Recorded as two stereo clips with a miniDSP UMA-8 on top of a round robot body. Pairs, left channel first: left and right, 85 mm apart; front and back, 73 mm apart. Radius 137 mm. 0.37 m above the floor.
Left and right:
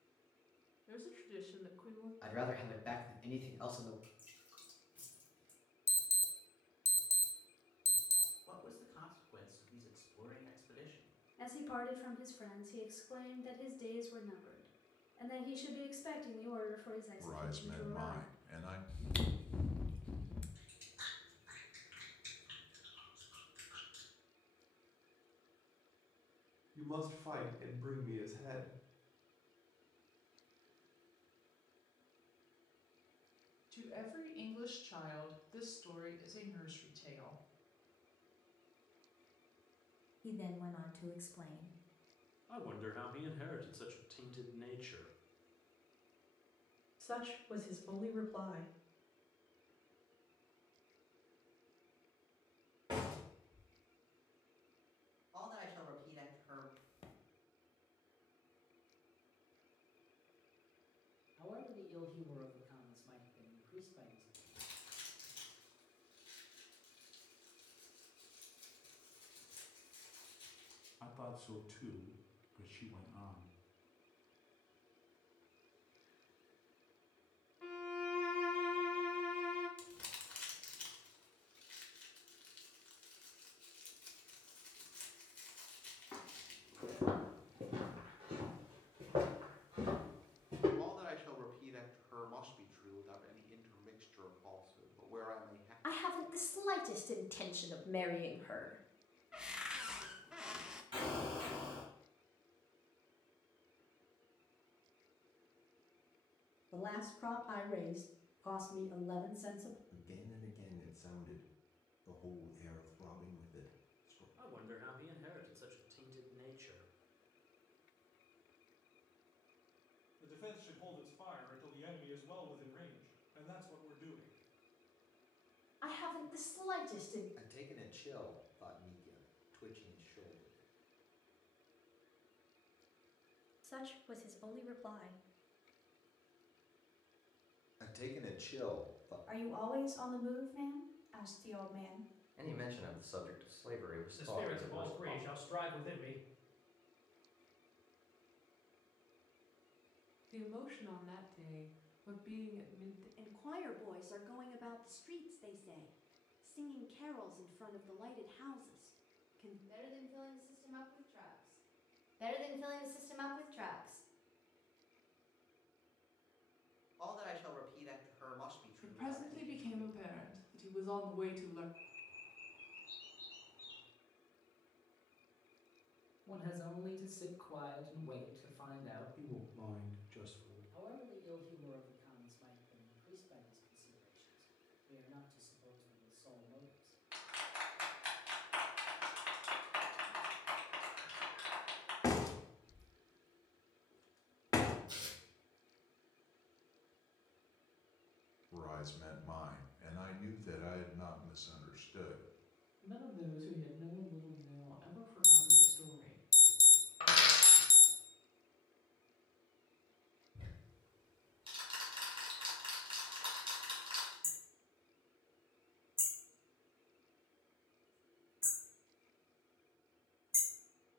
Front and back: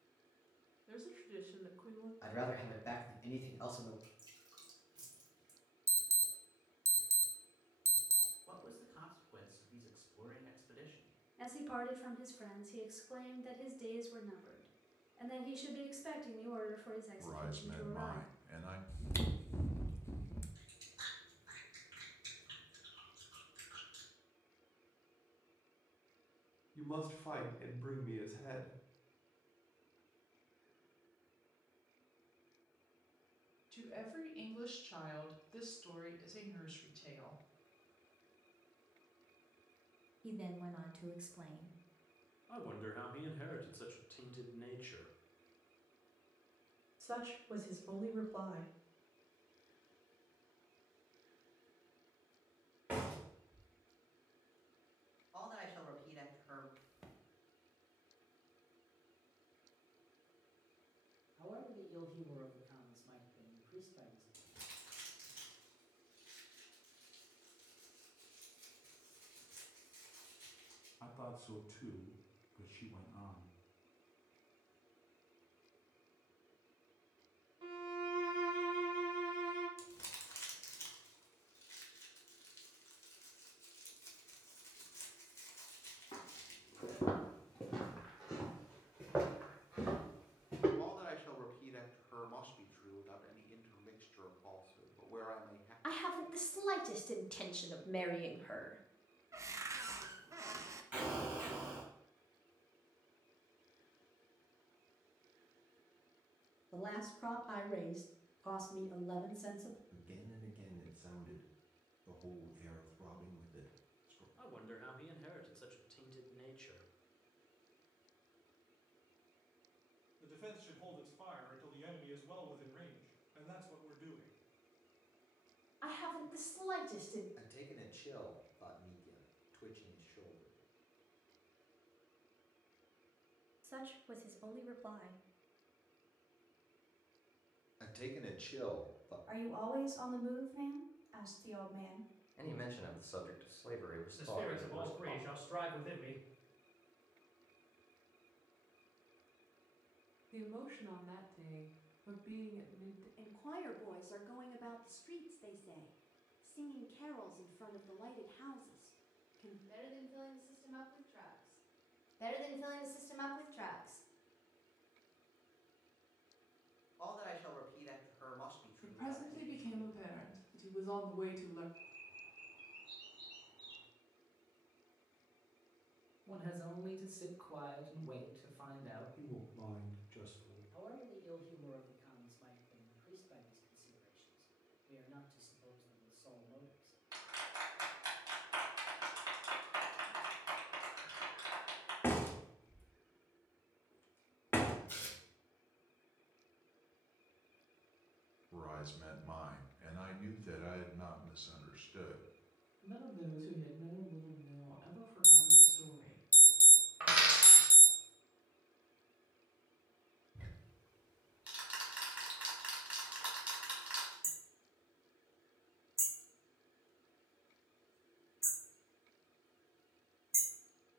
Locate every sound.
0.9 s a woman speaking: 110° left, 1.0 m; by 2.1 s 150° right, 1.1 m
2.2 s a man speaking: 20° left, 1.3 m
4.0 s dripping: 160° right, 1.2 m
5.9 s an alarm: 140° left, 0.6 m
8.5 s a man speaking: 120° left, 1.7 m
11.4 s a woman speaking: 100° left, 1.3 m
17.2 s a man speaking: 175° right, 0.8 m
18.9 s chewing: 20° left, 0.6 m
20.6 s chewing: 150° right, 2 m
26.8 s a man speaking: 60° right, 1.1 m
33.7 s a woman speaking: 75° left, 1.4 m
40.2 s a woman speaking: 120° left, 0.9 m
42.5 s a man speaking: 25° left, 1.0 m
47.0 s a woman speaking: 165° left, 1.7 m
52.9 s a door slam: 115° right, 1.7 m
55.3 s a man speaking: 110° right, 2 m
56.8 s a crack: 95° left, 0.5 m
61.4 s a man speaking: 175° right, 1.3 m
64.3 s crumpling: 115° left, 1.3 m
71.0 s a man speaking: 5° left, 1.4 m
77.6 s a violin: 165° left, 0.6 m
79.8 s crumpling: 25° left, 1.2 m
86.1 s footsteps: 20° left, 0.6 m; by 90.7 s 110° right, 2 m
90.8 s a man speaking: 30° right, 0.9 m
95.8 s a woman speaking: 60° left, 0.9 m
99.3 s a cupboard door: 170° right, 0.6 m
100.9 s an explosion: 110° right, 2.5 m
106.7 s a woman speaking: 70° left, 1.1 m
109.9 s a man speaking: 115° left, 1.0 m
114.4 s a man speaking: 70° right, 1.1 m
120.2 s a man speaking: 95° left, 1.4 m
125.8 s a woman speaking: 50° left, 1.9 m
127.4 s a man speaking: 35° left, 1.0 m
133.6 s a woman speaking: straight behind, 0.9 m
137.8 s a man speaking: 65° left, 0.9 m
139.3 s a woman speaking: 165° right, 2 m
142.4 s a man speaking: 35° right, 1.0 m
144.2 s a man speaking: 105° left, 1.8 m
150.3 s a woman speaking: straight behind, 1.0 m
153.2 s a woman speaking: straight ahead, 0.8 m
159.7 s a woman speaking: 110° right, 1.8 m
162.2 s a woman speaking: 25° right, 1.2 m
167.0 s a man speaking: 10° right, 1.2 m
168.8 s a woman speaking: 10° left, 1.3 m
171.7 s a bird: 150° left, 1.3 m
176.3 s a man speaking: 115° left, 1.3 m
179.2 s a man speaking: 5° left, 1.1 m
180.7 s a man speaking: 110° right, 1.9 m
187.1 s a clap: 160° right, 2 m
192.0 s a door slam: 55° left, 0.7 m
194.9 s tearing paper: 65° right, 0.9 m
198.5 s a man speaking: 115° left, 1.0 m
202.8 s a woman speaking: 155° right, 1.9 m
205.2 s an alarm: 60° left, 0.8 m
207.0 s a dropped coin: 105° left, 0.6 m
210.3 s ticking: 105° right, 1.3 m
214.2 s hammering: 145° right, 1.1 m